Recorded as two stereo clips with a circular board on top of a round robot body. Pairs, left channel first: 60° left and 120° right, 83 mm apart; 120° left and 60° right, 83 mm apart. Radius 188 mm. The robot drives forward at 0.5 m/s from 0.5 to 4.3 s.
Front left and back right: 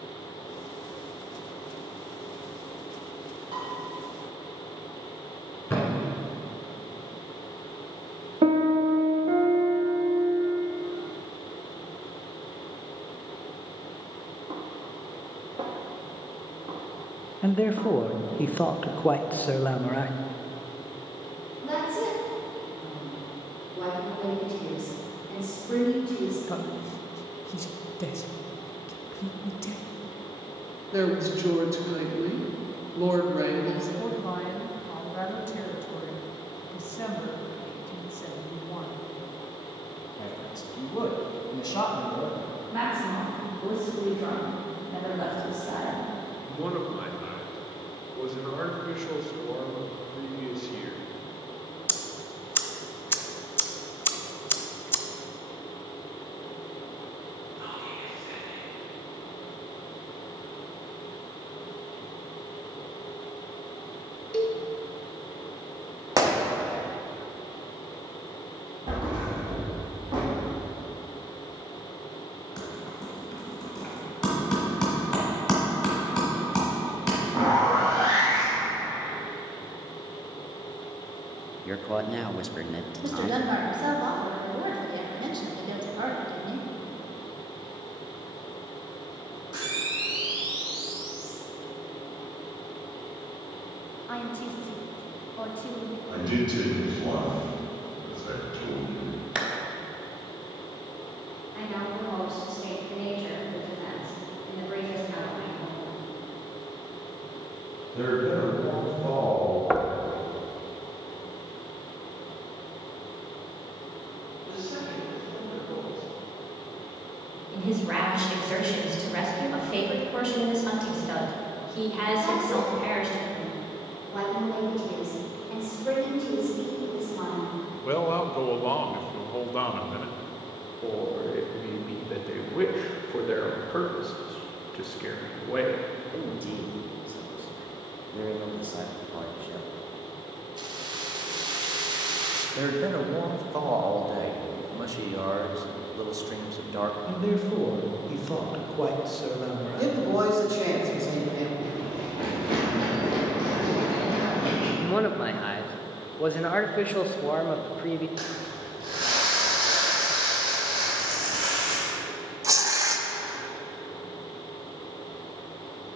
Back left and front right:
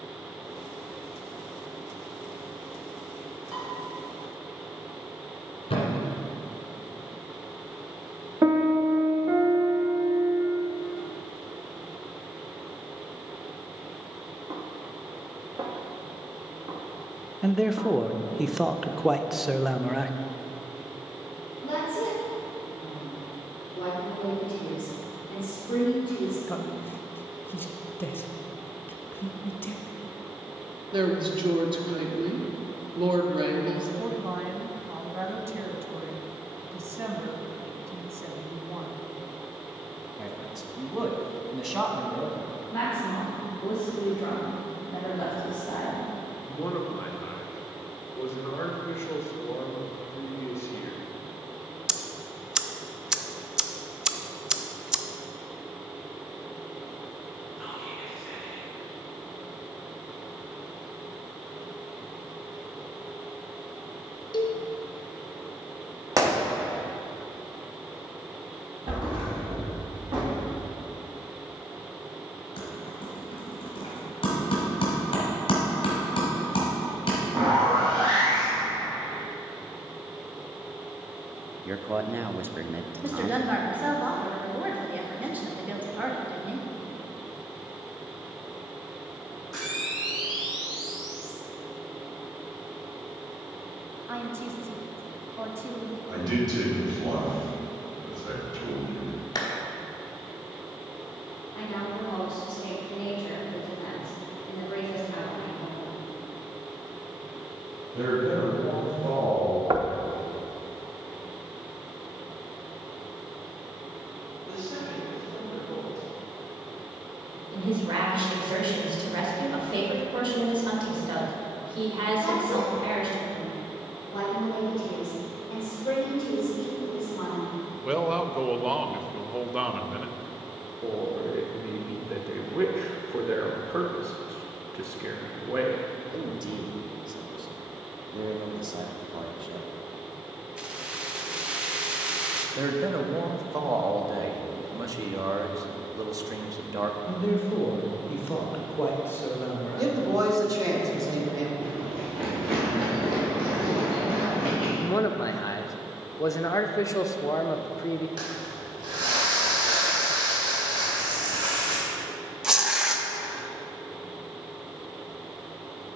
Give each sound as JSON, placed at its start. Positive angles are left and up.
{"t": 3.5, "sound": "dishes clattering", "azimuth_deg": -155, "distance_m": 2.5}
{"t": 5.7, "sound": "a thud", "azimuth_deg": 135, "distance_m": 1.8}
{"t": 8.4, "sound": "a piano", "azimuth_deg": -115, "distance_m": 0.5}
{"t": 14.5, "sound": "a snare drum", "azimuth_deg": -100, "distance_m": 0.8}
{"t": 17.4, "sound": "a man speaking", "azimuth_deg": 20, "distance_m": 0.6}
{"t": 21.6, "sound": "a woman speaking", "azimuth_deg": 135, "distance_m": 2.5}
{"t": 26.5, "sound": "a man speaking", "azimuth_deg": 75, "distance_m": 0.8}
{"t": 30.9, "sound": "a woman speaking", "azimuth_deg": -70, "distance_m": 1.1}
{"t": 34.0, "sound": "a woman speaking", "azimuth_deg": -5, "distance_m": 1.1}
{"t": 40.2, "sound": "a man speaking", "azimuth_deg": 15, "distance_m": 0.9}
{"t": 42.7, "sound": "a woman speaking", "azimuth_deg": 180, "distance_m": 1.8}
{"t": 46.4, "sound": "a man speaking", "azimuth_deg": 160, "distance_m": 1.2}
{"t": 51.9, "sound": "ticking", "azimuth_deg": 15, "distance_m": 0.6}
{"t": 57.6, "sound": "whispering", "azimuth_deg": -155, "distance_m": 1.6}
{"t": 64.3, "sound": "a cowbell", "azimuth_deg": 135, "distance_m": 1.1}
{"t": 66.2, "sound": "a gunshot", "azimuth_deg": -90, "distance_m": 1.4}
{"t": 68.9, "sound": "a thud", "azimuth_deg": -85, "distance_m": 1.7}
{"t": 72.6, "sound": "typing on a keyboard", "azimuth_deg": 140, "distance_m": 1.5}
{"t": 77.3, "sound": "a zipper", "azimuth_deg": -80, "distance_m": 2.0}
{"t": 81.7, "sound": "a man speaking", "azimuth_deg": -25, "distance_m": 0.6}
{"t": 83.0, "sound": "a woman speaking", "azimuth_deg": -130, "distance_m": 1.3}
{"t": 89.5, "sound": "a camera shutter", "azimuth_deg": -155, "distance_m": 2.5}
{"t": 94.1, "sound": "a woman speaking", "azimuth_deg": -5, "distance_m": 1.1}
{"t": 96.1, "sound": "a man speaking", "azimuth_deg": -95, "distance_m": 2.5}
{"t": 99.3, "sound": "a clap", "azimuth_deg": 160, "distance_m": 1.1}
{"t": 101.5, "sound": "a woman speaking", "azimuth_deg": 160, "distance_m": 2.5}
{"t": 107.9, "sound": "a man speaking", "azimuth_deg": -40, "distance_m": 2.5}
{"t": 109.7, "sound": "knocking", "azimuth_deg": -30, "distance_m": 0.5}
{"t": 114.5, "sound": "a woman speaking", "azimuth_deg": -105, "distance_m": 2.0}
{"t": 117.5, "sound": "a woman speaking", "azimuth_deg": -45, "distance_m": 1.8}
{"t": 122.2, "sound": "a woman speaking", "azimuth_deg": 160, "distance_m": 2.5}
{"t": 127.8, "sound": "a man speaking", "azimuth_deg": 15, "distance_m": 0.7}
{"t": 130.8, "sound": "a man speaking", "azimuth_deg": -25, "distance_m": 0.8}
{"t": 136.1, "sound": "a man speaking", "azimuth_deg": -55, "distance_m": 0.9}
{"t": 140.6, "sound": "keys jangling", "azimuth_deg": -135, "distance_m": 0.9}
{"t": 142.6, "sound": "a man speaking", "azimuth_deg": -90, "distance_m": 0.9}
{"t": 147.1, "sound": "a man speaking", "azimuth_deg": 150, "distance_m": 1.2}
{"t": 149.8, "sound": "a man speaking", "azimuth_deg": -85, "distance_m": 1.7}
{"t": 151.6, "sound": "running footsteps", "azimuth_deg": -70, "distance_m": 0.8}
{"t": 154.8, "sound": "a man speaking", "azimuth_deg": 125, "distance_m": 0.6}
{"t": 158.2, "sound": "crumpling", "azimuth_deg": -95, "distance_m": 0.6}
{"t": 162.4, "sound": "tearing paper", "azimuth_deg": -140, "distance_m": 0.9}